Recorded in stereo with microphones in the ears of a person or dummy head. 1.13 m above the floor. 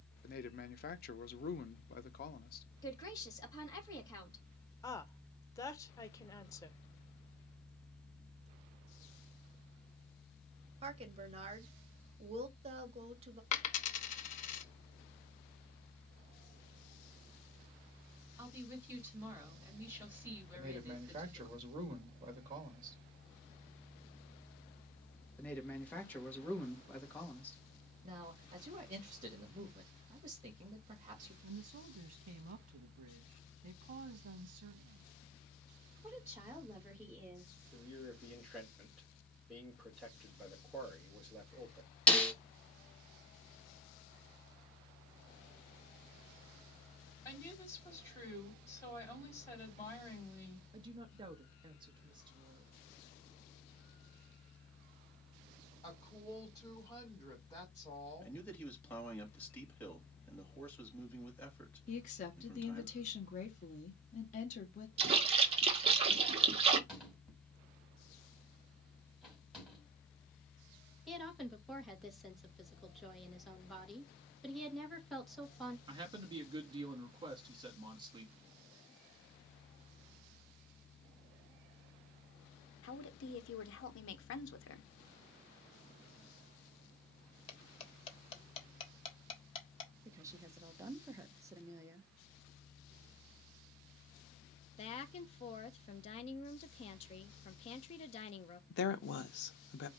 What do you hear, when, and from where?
0.2 s a man speaking: 45° left (ahead or behind), 0.6 m
2.8 s a woman speaking: 25° left (ahead or behind), 2 m
4.8 s a woman speaking: 15° left (ahead or behind), 0.5 m
10.8 s a woman speaking: 30° right (ahead or behind), 1.5 m
13.5 s a dropped coin: 35° left (ahead or behind), 0.7 m
18.4 s a woman speaking: 5° right (ahead or behind), 2.5 m
20.6 s a man speaking: 20° right (ahead or behind), 1.6 m
25.4 s a man speaking: 15° left (ahead or behind), 1.4 m
28.0 s a man speaking: 20° right (ahead or behind), 1.7 m
31.4 s a woman speaking: 55° right (ahead or behind), 0.8 m
36.0 s a woman speaking: centre (ahead or behind), 3.5 m
37.7 s a man speaking: 5° left (ahead or behind), 2.5 m
42.1 s a snare drum: 15° left (ahead or behind), 1.5 m
47.2 s a woman speaking: 20° left (ahead or behind), 4 m
50.7 s a woman speaking: 20° right (ahead or behind), 1.0 m
55.8 s a woman speaking: 30° left (ahead or behind), 3 m
58.2 s a man speaking: 15° left (ahead or behind), 2.0 m
61.9 s a woman speaking: 40° left (ahead or behind), 0.9 m
65.0 s a splash: 25° right (ahead or behind), 1.2 m
66.9 s a cupboard door: centre (ahead or behind), 2.5 m
71.1 s a woman speaking: 5° left (ahead or behind), 1.4 m
75.9 s a man speaking: 20° right (ahead or behind), 1.9 m
82.8 s a woman speaking: 65° left (ahead or behind), 0.9 m
87.5 s cutlery clinking: 40° left (ahead or behind), 1.5 m
90.0 s a woman speaking: 10° right (ahead or behind), 0.6 m
94.8 s a woman speaking: 35° left (ahead or behind), 0.5 m
98.7 s a woman speaking: 55° left (ahead or behind), 0.5 m